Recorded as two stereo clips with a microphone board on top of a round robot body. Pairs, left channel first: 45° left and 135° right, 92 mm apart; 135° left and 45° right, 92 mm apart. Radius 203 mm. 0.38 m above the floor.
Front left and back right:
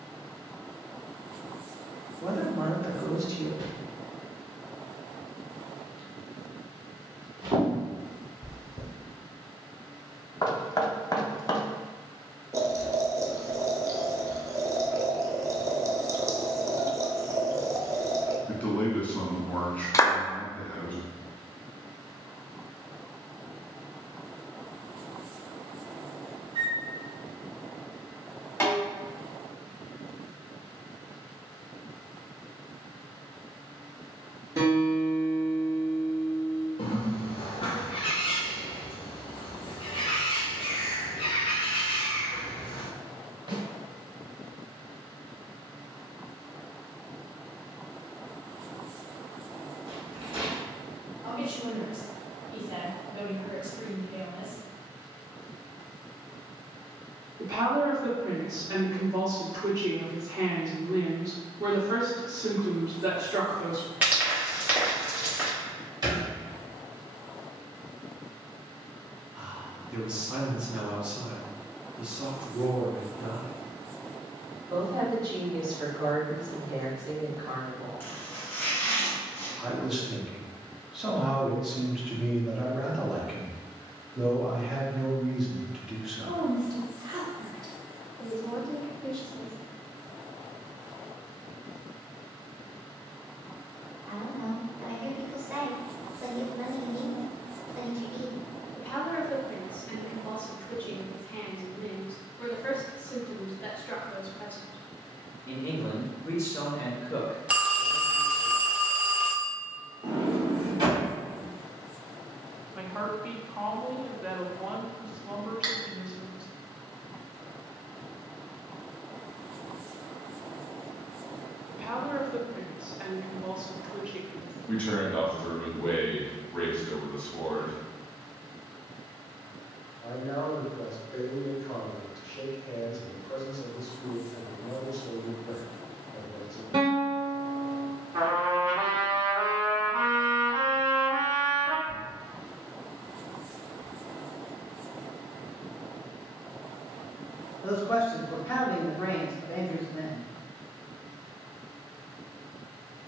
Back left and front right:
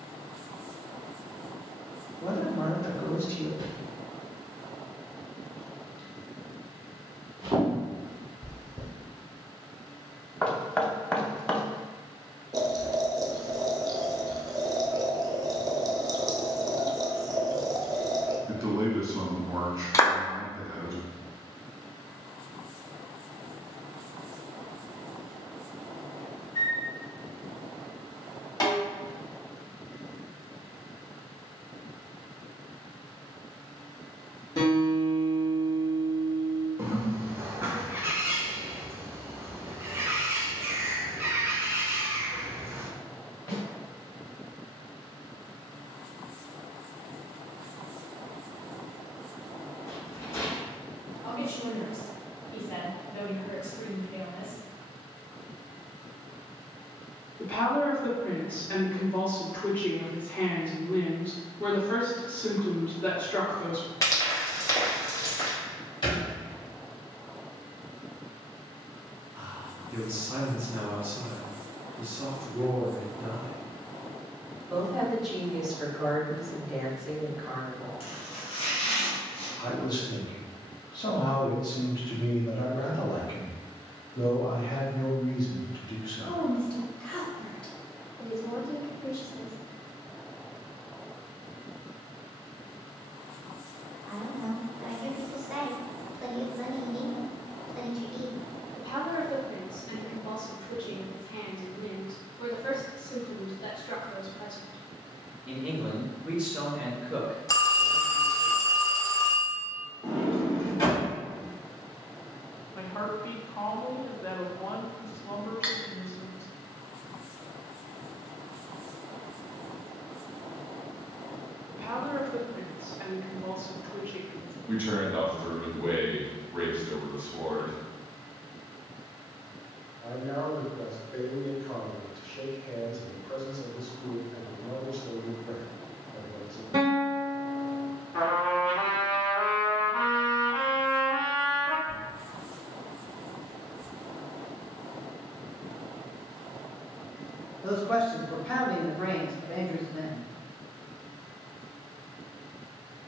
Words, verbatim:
ولا hermano está close here. It delayed us on the march on the iPad. I'll get you a nurse, he said, noting her extreme paleness. The pallor of the prince and the convulsive twitching of his hands and limbs were the first symptoms that struck those. There was silence now outside. The soft roar had died. Both had the genius for gardens and dancing and carnival. I was thinking, somehow it seems to me that I rather like him, though I had no reason to do so. Oh, Mister Cuthbert, it is wanton capriciousness. I don't know, but I hear people say, plenty of money in England, plenty to eat. The pallor of the prince and the convulsive twitching of his hands and limbs were the first symptoms that struck those present. In England, Wheatstone and Cook. My heart beat calmly as that of one who slumbers in innocence. The pallor of the prince and the convulsive twitching. We turned off Vermin Way, raced over the sward. I now request Bailey and Conway to shake hands in the presence of the steward and another soldier friend, as well as a Those questions were pounding the brains of Andrew's men.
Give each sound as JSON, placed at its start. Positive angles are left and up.
{"t": 2.2, "sound": "a woman speaking", "azimuth_deg": 130, "distance_m": 1.4}
{"t": 3.6, "sound": "a whoosh", "azimuth_deg": -95, "distance_m": 0.9}
{"t": 8.4, "sound": "chewing", "azimuth_deg": 25, "distance_m": 0.7}
{"t": 10.4, "sound": "knocking", "azimuth_deg": 60, "distance_m": 0.7}
{"t": 12.5, "sound": "boiling", "azimuth_deg": -85, "distance_m": 0.6}
{"t": 18.5, "sound": "a man speaking", "azimuth_deg": -15, "distance_m": 1.1}
{"t": 19.9, "sound": "a clap", "azimuth_deg": 90, "distance_m": 0.8}
{"t": 26.6, "sound": "a flute", "azimuth_deg": -165, "distance_m": 0.7}
{"t": 28.6, "sound": "a snare drum", "azimuth_deg": 105, "distance_m": 2.0}
{"t": 34.6, "sound": "a guitar", "azimuth_deg": 175, "distance_m": 1.9}
{"t": 36.8, "sound": "a bird", "azimuth_deg": 20, "distance_m": 0.6}
{"t": 43.5, "sound": "a snare drum", "azimuth_deg": -170, "distance_m": 2.0}
{"t": 49.9, "sound": "a rattle", "azimuth_deg": -160, "distance_m": 1.1}
{"t": 51.2, "sound": "a woman speaking", "azimuth_deg": -160, "distance_m": 1.9}
{"t": 57.4, "sound": "a woman speaking", "azimuth_deg": -160, "distance_m": 1.8}
{"t": 64.0, "sound": "frying", "azimuth_deg": 165, "distance_m": 1.7}
{"t": 66.0, "sound": "a thud", "azimuth_deg": 175, "distance_m": 1.2}
{"t": 69.3, "sound": "a man speaking", "azimuth_deg": -75, "distance_m": 1.4}
{"t": 74.7, "sound": "a woman speaking", "azimuth_deg": -130, "distance_m": 1.7}
{"t": 78.0, "sound": "chopping", "azimuth_deg": 115, "distance_m": 0.6}
{"t": 79.6, "sound": "a man speaking", "azimuth_deg": 140, "distance_m": 1.4}
{"t": 86.2, "sound": "a woman speaking", "azimuth_deg": -150, "distance_m": 1.4}
{"t": 88.2, "sound": "a woman speaking", "azimuth_deg": 120, "distance_m": 1.5}
{"t": 94.1, "sound": "a woman speaking", "azimuth_deg": -120, "distance_m": 1.3}
{"t": 98.8, "sound": "a woman speaking", "azimuth_deg": 115, "distance_m": 1.3}
{"t": 105.5, "sound": "a man speaking", "azimuth_deg": 25, "distance_m": 0.9}
{"t": 107.5, "sound": "a phone ringing", "azimuth_deg": 155, "distance_m": 0.8}
{"t": 110.0, "sound": "a sliding door", "azimuth_deg": -170, "distance_m": 1.6}
{"t": 112.8, "sound": "a woman speaking", "azimuth_deg": 160, "distance_m": 0.8}
{"t": 115.6, "sound": "cutlery clinking", "azimuth_deg": -115, "distance_m": 0.7}
{"t": 121.7, "sound": "a woman speaking", "azimuth_deg": -75, "distance_m": 0.9}
{"t": 124.7, "sound": "a man speaking", "azimuth_deg": -5, "distance_m": 1.2}
{"t": 130.0, "sound": "a man speaking", "azimuth_deg": 55, "distance_m": 1.5}
{"t": 136.7, "sound": "a guitar", "azimuth_deg": -95, "distance_m": 0.6}
{"t": 138.1, "sound": "a trumpet", "azimuth_deg": -175, "distance_m": 1.6}
{"t": 141.9, "sound": "tearing paper", "azimuth_deg": -135, "distance_m": 2.0}
{"t": 147.6, "sound": "a man speaking", "azimuth_deg": 70, "distance_m": 1.0}